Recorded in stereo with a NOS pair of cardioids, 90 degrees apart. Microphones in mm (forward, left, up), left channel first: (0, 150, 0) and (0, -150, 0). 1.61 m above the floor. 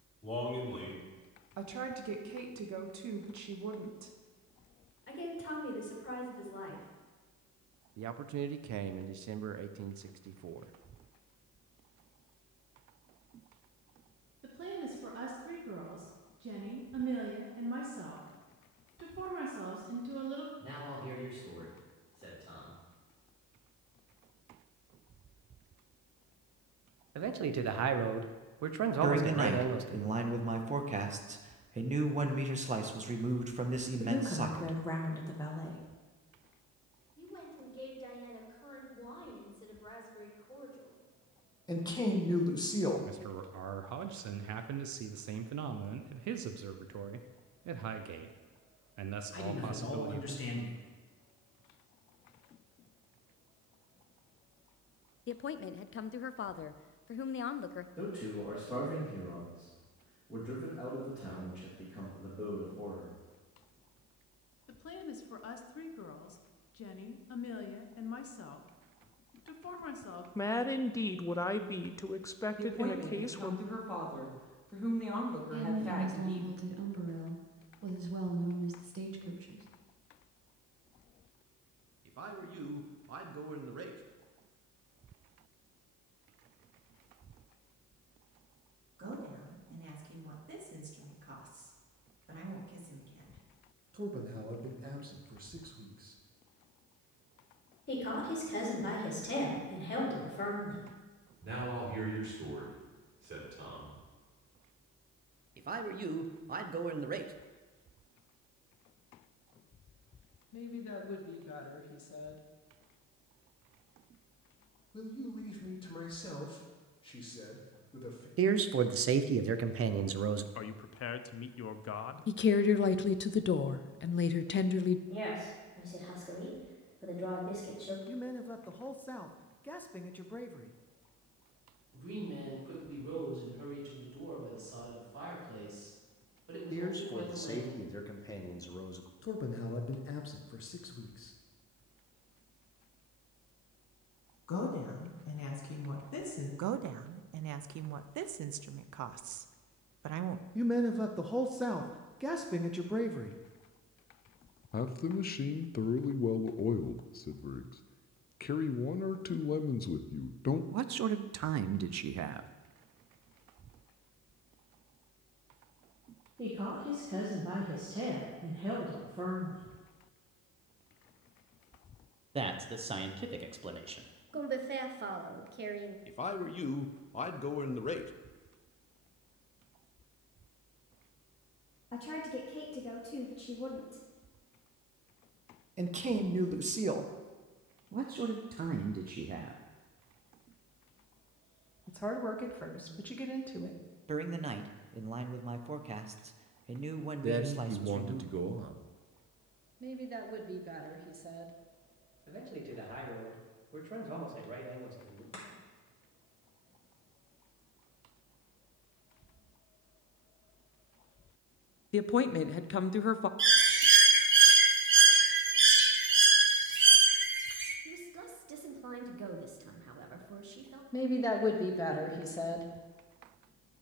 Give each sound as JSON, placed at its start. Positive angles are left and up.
{"t": 0.2, "sound": "a man speaking", "azimuth_deg": 20, "distance_m": 3.5}
{"t": 1.6, "sound": "a woman speaking", "azimuth_deg": -70, "distance_m": 1.4}
{"t": 5.1, "sound": "a woman speaking", "azimuth_deg": 40, "distance_m": 3.0}
{"t": 8.0, "sound": "a man speaking", "azimuth_deg": -70, "distance_m": 0.7}
{"t": 14.4, "sound": "a woman speaking", "azimuth_deg": -40, "distance_m": 1.6}
{"t": 20.6, "sound": "a man speaking", "azimuth_deg": -20, "distance_m": 4.5}
{"t": 27.1, "sound": "a man speaking", "azimuth_deg": -60, "distance_m": 0.9}
{"t": 29.0, "sound": "a man speaking", "azimuth_deg": -25, "distance_m": 1.2}
{"t": 34.0, "sound": "a woman speaking", "azimuth_deg": 10, "distance_m": 2.0}
{"t": 37.2, "sound": "a woman speaking", "azimuth_deg": 15, "distance_m": 4.0}
{"t": 41.7, "sound": "a woman speaking", "azimuth_deg": 15, "distance_m": 1.7}
{"t": 43.0, "sound": "a man speaking", "azimuth_deg": -70, "distance_m": 0.7}
{"t": 49.3, "sound": "a man speaking", "azimuth_deg": 45, "distance_m": 2.0}
{"t": 55.3, "sound": "a woman speaking", "azimuth_deg": 40, "distance_m": 0.5}
{"t": 58.0, "sound": "a man speaking", "azimuth_deg": -5, "distance_m": 3.0}
{"t": 64.7, "sound": "a woman speaking", "azimuth_deg": 50, "distance_m": 1.1}
{"t": 70.3, "sound": "a woman speaking", "azimuth_deg": 10, "distance_m": 0.6}
{"t": 72.6, "sound": "a woman speaking", "azimuth_deg": 5, "distance_m": 3.5}
{"t": 75.5, "sound": "a woman speaking", "azimuth_deg": -45, "distance_m": 1.9}
{"t": 82.0, "sound": "a man speaking", "azimuth_deg": -55, "distance_m": 1.1}
{"t": 89.0, "sound": "a woman speaking", "azimuth_deg": -35, "distance_m": 3.5}
{"t": 93.9, "sound": "a man speaking", "azimuth_deg": -30, "distance_m": 2.0}
{"t": 97.9, "sound": "a woman speaking", "azimuth_deg": 35, "distance_m": 3.0}
{"t": 101.4, "sound": "a man speaking", "azimuth_deg": -35, "distance_m": 4.0}
{"t": 105.6, "sound": "a man speaking", "azimuth_deg": -30, "distance_m": 0.9}
{"t": 110.5, "sound": "a woman speaking", "azimuth_deg": 65, "distance_m": 1.9}
{"t": 114.9, "sound": "a man speaking", "azimuth_deg": 15, "distance_m": 2.5}
{"t": 118.4, "sound": "a man speaking", "azimuth_deg": -45, "distance_m": 0.8}
{"t": 120.5, "sound": "a man speaking", "azimuth_deg": 50, "distance_m": 0.7}
{"t": 122.3, "sound": "a woman speaking", "azimuth_deg": 35, "distance_m": 0.6}
{"t": 125.1, "sound": "a woman speaking", "azimuth_deg": 0, "distance_m": 3.0}
{"t": 128.1, "sound": "a man speaking", "azimuth_deg": 5, "distance_m": 0.8}
{"t": 131.9, "sound": "a woman speaking", "azimuth_deg": -45, "distance_m": 4.0}
{"t": 136.7, "sound": "a man speaking", "azimuth_deg": 10, "distance_m": 1.3}
{"t": 139.2, "sound": "a man speaking", "azimuth_deg": 45, "distance_m": 1.1}
{"t": 144.5, "sound": "a woman speaking", "azimuth_deg": 60, "distance_m": 1.5}
{"t": 146.6, "sound": "a woman speaking", "azimuth_deg": -70, "distance_m": 0.7}
{"t": 150.6, "sound": "a man speaking", "azimuth_deg": 0, "distance_m": 0.6}
{"t": 154.7, "sound": "a man speaking", "azimuth_deg": 35, "distance_m": 0.6}
{"t": 160.7, "sound": "a man speaking", "azimuth_deg": -60, "distance_m": 0.6}
{"t": 166.4, "sound": "a woman speaking", "azimuth_deg": -15, "distance_m": 2.0}
{"t": 172.3, "sound": "a man speaking", "azimuth_deg": -20, "distance_m": 1.0}
{"t": 174.3, "sound": "a woman speaking", "azimuth_deg": -35, "distance_m": 1.2}
{"t": 176.1, "sound": "a man speaking", "azimuth_deg": 25, "distance_m": 0.7}
{"t": 181.9, "sound": "a woman speaking", "azimuth_deg": 20, "distance_m": 1.9}
{"t": 185.8, "sound": "a woman speaking", "azimuth_deg": -25, "distance_m": 1.1}
{"t": 187.9, "sound": "a man speaking", "azimuth_deg": -30, "distance_m": 0.7}
{"t": 191.9, "sound": "a woman speaking", "azimuth_deg": 5, "distance_m": 1.5}
{"t": 194.1, "sound": "a man speaking", "azimuth_deg": -20, "distance_m": 0.9}
{"t": 197.2, "sound": "a man speaking", "azimuth_deg": -40, "distance_m": 0.9}
{"t": 199.8, "sound": "a woman speaking", "azimuth_deg": -30, "distance_m": 1.5}
{"t": 202.3, "sound": "a man speaking", "azimuth_deg": -25, "distance_m": 3.0}
{"t": 205.3, "sound": "chopping", "azimuth_deg": 20, "distance_m": 2.5}
{"t": 211.9, "sound": "a woman speaking", "azimuth_deg": 40, "distance_m": 0.6}
{"t": 213.4, "sound": "a bird", "azimuth_deg": -40, "distance_m": 1.1}
{"t": 217.8, "sound": "a woman speaking", "azimuth_deg": -65, "distance_m": 1.5}
{"t": 220.9, "sound": "a woman speaking", "azimuth_deg": 10, "distance_m": 1.7}